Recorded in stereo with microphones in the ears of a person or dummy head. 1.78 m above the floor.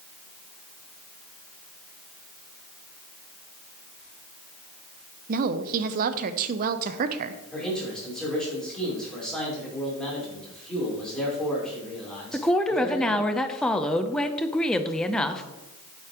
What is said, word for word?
No, he has loved her too well to hurt her. Her interest in Sir Richmond's schemes for a scientific world management of fuel was therefore, she realized... The quarter of an hour that followed went agreeably enough.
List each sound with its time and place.
5.3 s a woman speaking: 50° right (ahead or behind), 0.7 m
7.5 s a man speaking: centre (ahead or behind), 3.5 m
12.3 s a woman speaking: 5° left (ahead or behind), 0.7 m